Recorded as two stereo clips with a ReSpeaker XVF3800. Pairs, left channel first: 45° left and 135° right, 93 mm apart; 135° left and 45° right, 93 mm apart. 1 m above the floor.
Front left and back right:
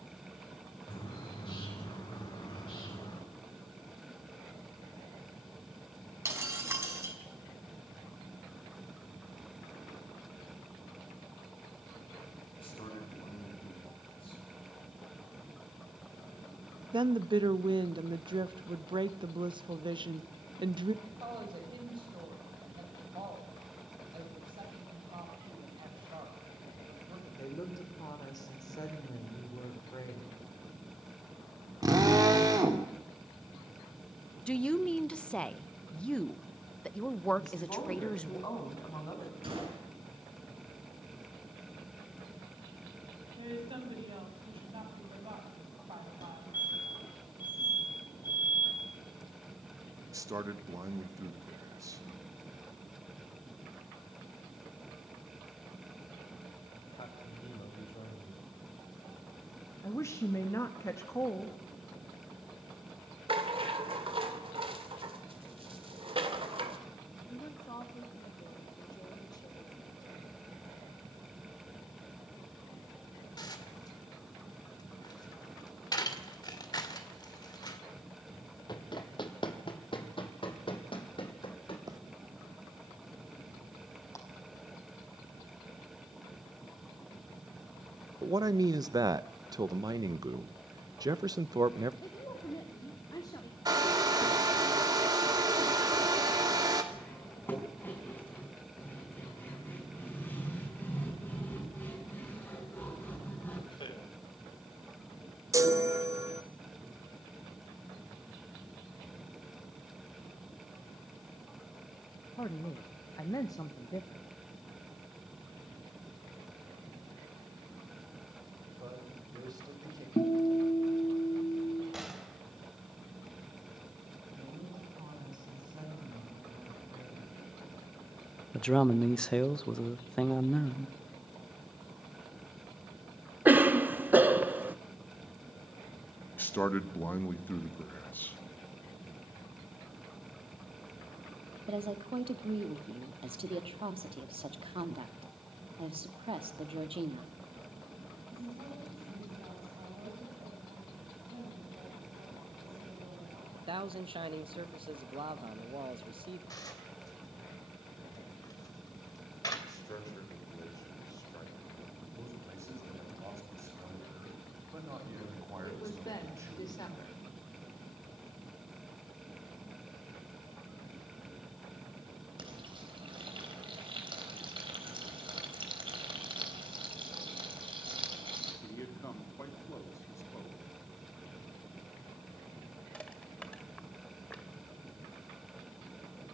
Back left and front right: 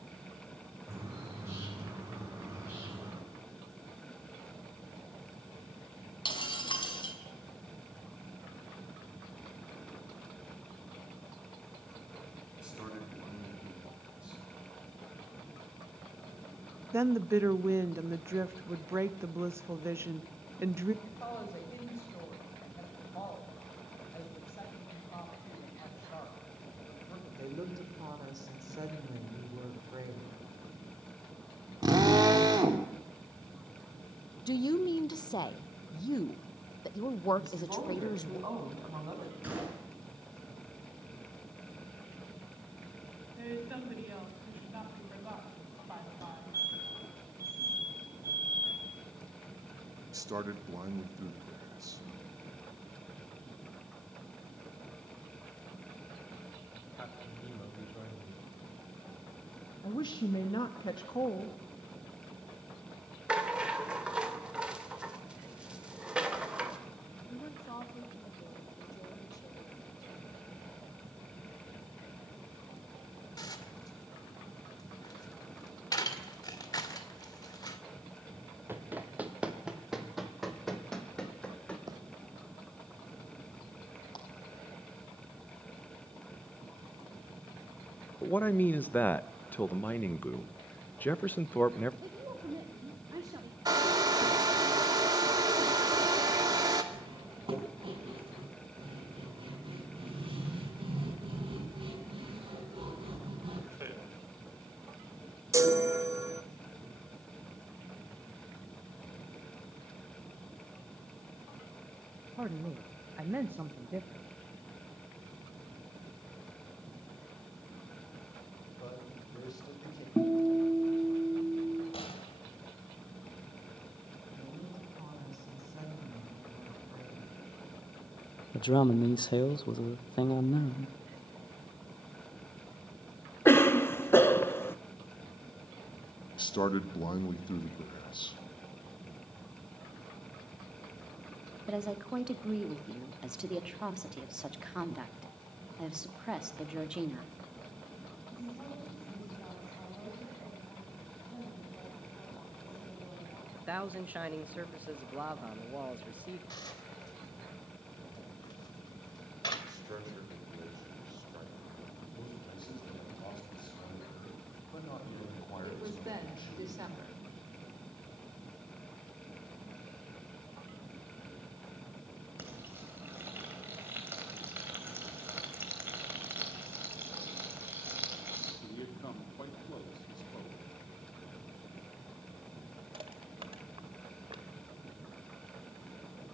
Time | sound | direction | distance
0.9 | a bird | 15° left | 9 m
6.2 | breaking glass | 165° left | 4 m
12.6 | a man speaking | 35° left | 8 m
16.9 | a woman speaking | 110° right | 1.0 m
21.0 | a woman speaking | 165° right | 5.5 m
27.3 | a woman speaking | straight ahead | 3 m
31.8 | a drill | 90° right | 3 m
34.5 | a woman speaking | 120° left | 0.6 m
37.4 | a woman speaking | straight ahead | 7.5 m
39.4 | a gunshot | 120° right | 7.5 m
43.4 | a woman speaking | 120° right | 6.5 m
46.2 | a fire alarm | 80° left | 4.5 m
50.1 | a man speaking | 90° right | 1.3 m
56.9 | a man speaking | 60° left | 6.5 m
59.8 | a woman speaking | 100° left | 1.6 m
63.3 | a rattle | 125° right | 2.5 m
67.3 | a woman speaking | 85° left | 2 m
73.4 | dishes clattering | 90° left | 2 m
78.7 | running footsteps | 15° left | 2 m
81.9 | a bird | 90° right | 1.4 m
84.2 | a clap | 95° left | 4.5 m
88.2 | a man speaking | 160° right | 0.8 m
92.0 | a woman speaking | straight ahead | 2.0 m
93.7 | a hair dryer | 90° right | 2.5 m
96.9 | cutlery clinking | 25° right | 6.5 m
103.7 | a man speaking | 15° left | 3.5 m
105.5 | a chime | 95° right | 0.9 m
112.4 | a man speaking | 15° left | 0.9 m
118.8 | a man speaking | straight behind | 4.5 m
120.2 | a guitar | 55° left | 2.0 m
121.9 | a gunshot | 140° left | 2.5 m
124.2 | a woman speaking | 95° right | 8.5 m
128.5 | a man speaking | 125° left | 0.6 m
133.4 | a cough | 170° left | 0.5 m
136.4 | a man speaking | 115° left | 1.0 m
141.7 | a woman speaking | 130° right | 1.6 m
148.3 | a woman speaking | 145° right | 8.5 m
153.5 | a man speaking | 120° right | 0.8 m
156.5 | dishes clattering | 90° left | 3 m
159.7 | a man speaking | straight ahead | 4.5 m
162.1 | a man speaking | 165° left | 6 m
165.6 | a woman speaking | straight ahead | 3.5 m
172.4 | frying | 110° right | 4 m
178.6 | a man speaking | 100° left | 3 m
182.9 | crushing | 30° right | 1.8 m